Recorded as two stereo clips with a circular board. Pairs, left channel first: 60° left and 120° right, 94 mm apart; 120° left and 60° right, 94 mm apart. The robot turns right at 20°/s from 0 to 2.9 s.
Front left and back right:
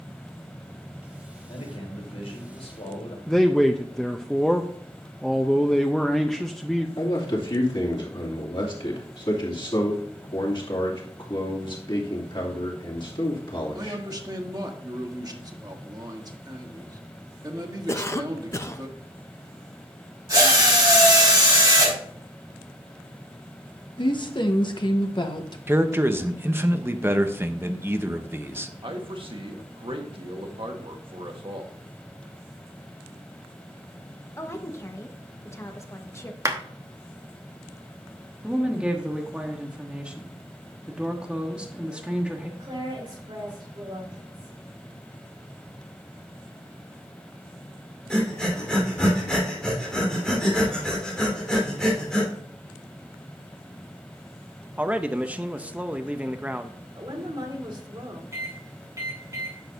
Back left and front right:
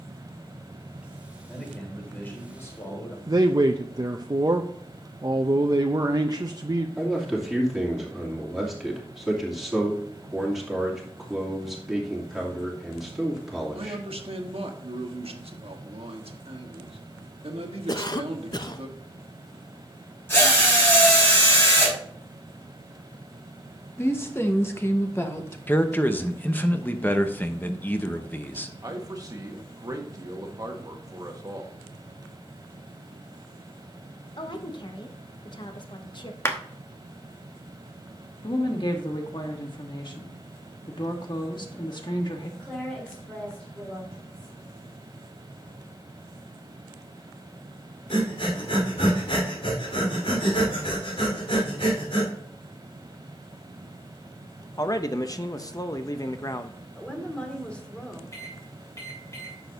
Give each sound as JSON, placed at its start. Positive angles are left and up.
{"t": 1.5, "sound": "a man speaking", "azimuth_deg": 35, "distance_m": 3.5}
{"t": 3.3, "sound": "a man speaking", "azimuth_deg": -25, "distance_m": 0.5}
{"t": 7.0, "sound": "a man speaking", "azimuth_deg": 30, "distance_m": 2.5}
{"t": 13.8, "sound": "a man speaking", "azimuth_deg": -70, "distance_m": 1.3}
{"t": 17.9, "sound": "a cough", "azimuth_deg": 110, "distance_m": 0.7}
{"t": 20.3, "sound": "a drill", "azimuth_deg": -175, "distance_m": 5.5}
{"t": 24.0, "sound": "a woman speaking", "azimuth_deg": 60, "distance_m": 1.1}
{"t": 25.7, "sound": "a man speaking", "azimuth_deg": -175, "distance_m": 0.8}
{"t": 28.8, "sound": "a man speaking", "azimuth_deg": -105, "distance_m": 1.4}
{"t": 34.4, "sound": "a woman speaking", "azimuth_deg": 115, "distance_m": 1.2}
{"t": 36.5, "sound": "a clap", "azimuth_deg": -175, "distance_m": 1.0}
{"t": 38.4, "sound": "a woman speaking", "azimuth_deg": 160, "distance_m": 1.2}
{"t": 42.6, "sound": "a woman speaking", "azimuth_deg": -160, "distance_m": 3.5}
{"t": 48.1, "sound": "breathing", "azimuth_deg": 145, "distance_m": 3.5}
{"t": 54.8, "sound": "a man speaking", "azimuth_deg": 165, "distance_m": 0.6}
{"t": 57.0, "sound": "a woman speaking", "azimuth_deg": -160, "distance_m": 2.0}
{"t": 58.3, "sound": "a microwave", "azimuth_deg": 180, "distance_m": 3.5}